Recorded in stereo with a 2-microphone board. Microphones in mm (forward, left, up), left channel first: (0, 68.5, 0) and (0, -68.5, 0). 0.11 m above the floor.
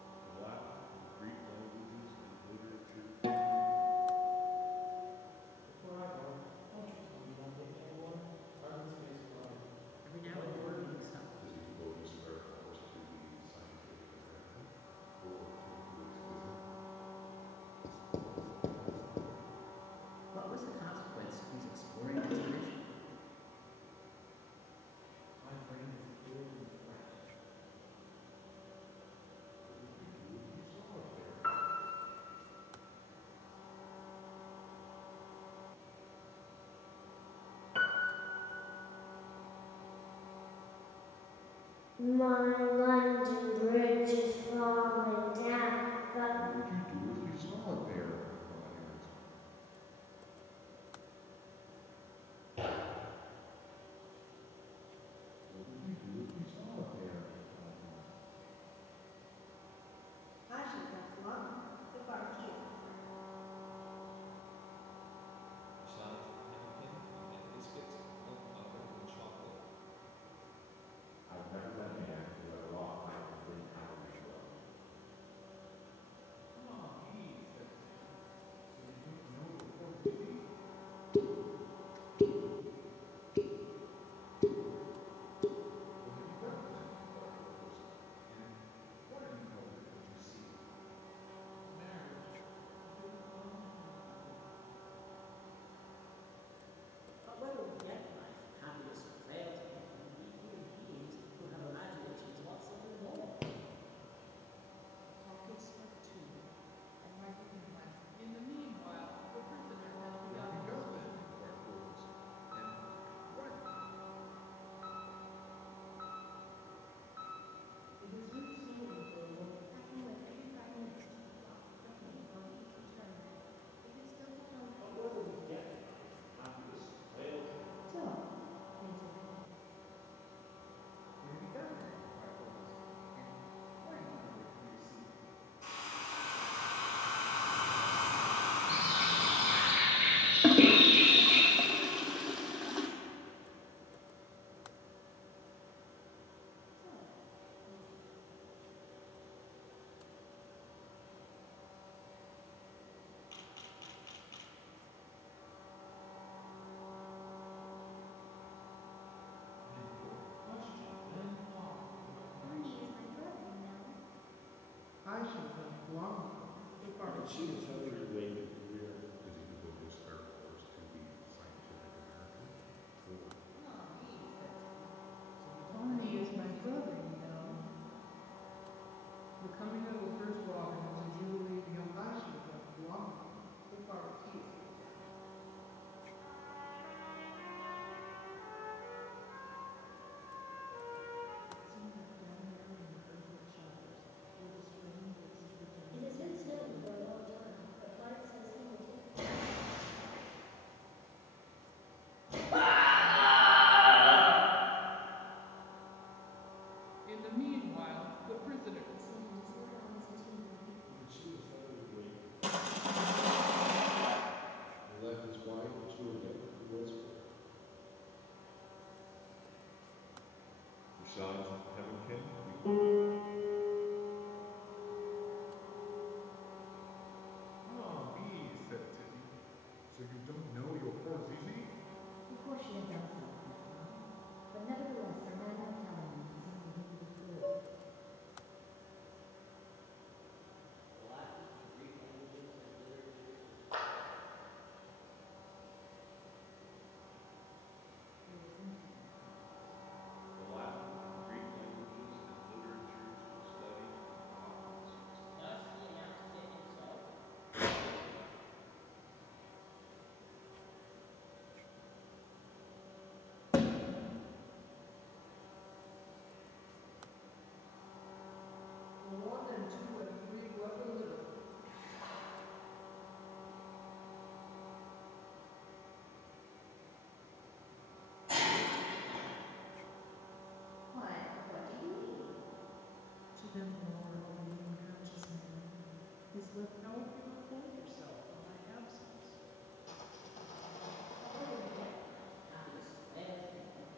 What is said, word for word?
Every now and then we're doing something. Does people just wear collars to be scientific and radical, or to be explicit? What was the consequence of his exploring the tradition? My friend is killed in a flash. What would you do if you saw a fairy? My London Bridge is falling down, but... What would you do if you saw a bear on the horizon? What would you do if you saw a bear on the horizon? I should go flunk the barkeep. Child Pemmican and biscuits milk other than chocolate. I've never met a man who had a raw pipe and didn't have a reach glove. Come on, eat, said Sam, so you don't know before you speak. What have you done then? inquired the host, and what in the cupboard did you see? Marriage. It didn't come to me that way. But whether we get life, happiness, or frailty, we will be human beings who have imaginations about something more. Talkers struck two and my reading went. In the meanwhile, the prisoner has begun. What have you done then? inquired the host, and what? It is really slowly, though. Packing like every five minutes to the clock, prepping for a week return. If you still don't know... But whether we get life, happiness, or frailty... Don't, hinted. What have you done then? inquired the host, and what in the cupboard do you see? Don't, hinted. An important question. Then thought. Barney is my brother, you know. I should go flunk the barkeep. What's your father's likely career? Does he devote his spare hours to be Scientific American, or... Come on, eat, said Sam, so you don't know... Barney is my brother, you know. The coming of the first robin is a jubilee beyond... I should go flunk the barkeep, said Sam. It seemed that down there in the earthlit shelters were the spreading bits of the dawn. It has been snowing for a long time, but Bart says he will take the time. In the meanwhile, the prisoner... Sam, slow down, listen to me. What's your father's likely career? He left his wife and children to Westport. Rashad Pemmican, Ah, me, said Teddy. So you don't know your poor Zizi? Of course she had done something, huh? But nevertheless, her manner of telling him seemed to him to be good. Latin, Greek languages, and literatures were taught. They were interesting subjects. The Latin and Greek languages and literatures were studied and taught also. Thus he announces it himself? The one and two and three clever little. Why, what do you mean? To them all of the unconscious man, is left how you report yourself in my absence. But whether we get life, happiness, or frailty, we will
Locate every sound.
0.2 s a man speaking: 30° right (ahead or behind), 1.3 m
3.2 s a guitar: 50° right (ahead or behind), 0.7 m
5.7 s a man speaking: 55° right (ahead or behind), 3 m
10.1 s a man speaking: 10° left (ahead or behind), 1.2 m
11.4 s a man speaking: 40° left (ahead or behind), 3.5 m
17.8 s writing: 75° left (ahead or behind), 0.7 m
20.3 s a man speaking: 25° left (ahead or behind), 1.6 m
22.2 s a toilet flushing: 50° left (ahead or behind), 1.3 m
25.4 s a man speaking: 25° right (ahead or behind), 2.5 m
29.6 s a man speaking: 20° left (ahead or behind), 2 m
31.4 s a piano: 15° left (ahead or behind), 1.6 m
37.8 s a piano: 55° right (ahead or behind), 0.8 m
42.0 s singing: 30° left (ahead or behind), 2 m
46.4 s a man speaking: centre (ahead or behind), 2 m
52.6 s knocking: 55° right (ahead or behind), 1.8 m
55.5 s a man speaking: 65° right (ahead or behind), 3.5 m
60.5 s a woman speaking: 55° left (ahead or behind), 3 m
65.8 s a man speaking: 60° right (ahead or behind), 2.5 m
71.2 s a man speaking: 60° left (ahead or behind), 3.5 m
76.5 s a man speaking: 60° left (ahead or behind), 2.5 m
80.0 s a pop: 25° left (ahead or behind), 0.7 m
86.0 s a man speaking: 55° left (ahead or behind), 2.5 m
91.7 s a woman speaking: 5° left (ahead or behind), 2.5 m
97.3 s a man speaking: 25° right (ahead or behind), 1.7 m
103.4 s a rattle: 5° right (ahead or behind), 0.8 m
105.1 s a woman speaking: 25° right (ahead or behind), 1.4 m
108.2 s a woman speaking: 10° right (ahead or behind), 1.2 m
110.3 s a man speaking: 5° left (ahead or behind), 1.5 m
112.5 s a camera shutter: 20° right (ahead or behind), 1.5 m
118.0 s a woman speaking: 65° right (ahead or behind), 2.5 m
119.7 s a woman speaking: 25° right (ahead or behind), 1.7 m
124.8 s a man speaking: 40° right (ahead or behind), 3.5 m
127.9 s a woman speaking: 40° right (ahead or behind), 2 m
131.2 s a man speaking: 15° left (ahead or behind), 1.6 m
135.6 s a hair dryer: 75° left (ahead or behind), 3 m
138.7 s a bird: 10° right (ahead or behind), 2.5 m
140.4 s a toilet flushing: 5° right (ahead or behind), 1.0 m
146.8 s a woman speaking: 25° left (ahead or behind), 1.3 m
153.3 s a camera shutter: 30° left (ahead or behind), 0.6 m
159.7 s a man speaking: 50° right (ahead or behind), 2 m
162.4 s a woman speaking: 5° left (ahead or behind), 1.6 m
165.1 s a woman speaking: 10° right (ahead or behind), 1.7 m
167.1 s a man speaking: 5° right (ahead or behind), 2.0 m
169.2 s a man speaking: 20° right (ahead or behind), 1.1 m
173.6 s a man speaking: 35° left (ahead or behind), 1.5 m
175.7 s a woman speaking: 25° right (ahead or behind), 1.4 m
179.4 s a woman speaking: 20° left (ahead or behind), 1.4 m
181.9 s a woman speaking: 40° left (ahead or behind), 2.0 m
186.2 s a trumpet: 25° right (ahead or behind), 1.8 m
191.5 s a woman speaking: 35° right (ahead or behind), 1.8 m
195.9 s a woman speaking: 65° right (ahead or behind), 3 m
199.1 s an explosion: 70° right (ahead or behind), 3.5 m
202.5 s a scream: 40° right (ahead or behind), 3 m
207.1 s a woman speaking: 10° right (ahead or behind), 1.4 m
208.9 s a woman speaking: 45° left (ahead or behind), 2 m
210.9 s a man speaking: 55° right (ahead or behind), 3 m
212.4 s sawing: 70° right (ahead or behind), 0.8 m
214.9 s a man speaking: 40° right (ahead or behind), 2.5 m
221.0 s a man speaking: 15° left (ahead or behind), 1.5 m
222.7 s a piano: 60° left (ahead or behind), 3.5 m
227.7 s a man speaking: 20° left (ahead or behind), 1.2 m
232.3 s a woman speaking: 15° right (ahead or behind), 1.4 m
237.4 s dishes clattering: 65° left (ahead or behind), 2.5 m
241.0 s a man speaking: 20° right (ahead or behind), 2.5 m
243.7 s a clap: 70° right (ahead or behind), 2.5 m
248.2 s a woman speaking: 20° right (ahead or behind), 2.0 m
250.4 s a man speaking: 10° right (ahead or behind), 1.9 m
255.4 s a man speaking: 45° left (ahead or behind), 3.5 m
257.5 s a whoosh: 20° left (ahead or behind), 0.9 m
263.5 s a thud: 25° left (ahead or behind), 1.1 m
269.0 s a woman speaking: 40° right (ahead or behind), 2 m
271.6 s a splash: 20° left (ahead or behind), 2 m
278.3 s breaking glass: 45° right (ahead or behind), 2.5 m
280.9 s a woman speaking: 55° right (ahead or behind), 3 m
283.4 s a woman speaking: 20° left (ahead or behind), 1.6 m
286.8 s a woman speaking: 5° right (ahead or behind), 1.4 m
289.9 s sawing: 75° left (ahead or behind), 0.8 m
291.2 s a man speaking: 35° right (ahead or behind), 2 m